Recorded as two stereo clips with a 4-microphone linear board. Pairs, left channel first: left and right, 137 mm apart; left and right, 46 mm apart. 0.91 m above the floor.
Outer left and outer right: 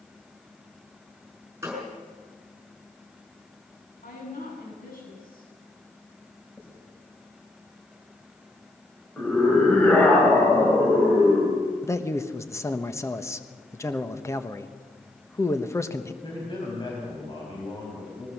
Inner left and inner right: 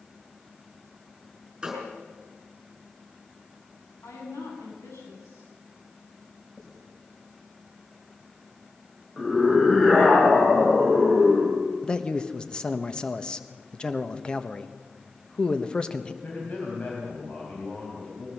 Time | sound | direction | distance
1.6 | a gunshot | 15° right (ahead or behind) | 6 m
4.0 | a woman speaking | 85° left | 8 m
6.6 | writing | 15° left (ahead or behind) | 5.5 m
9.2 | a scream | 10° left (ahead or behind) | 5.5 m
11.8 | a man speaking | 20° left (ahead or behind) | 1.2 m
16.2 | a man speaking | 35° left (ahead or behind) | 5 m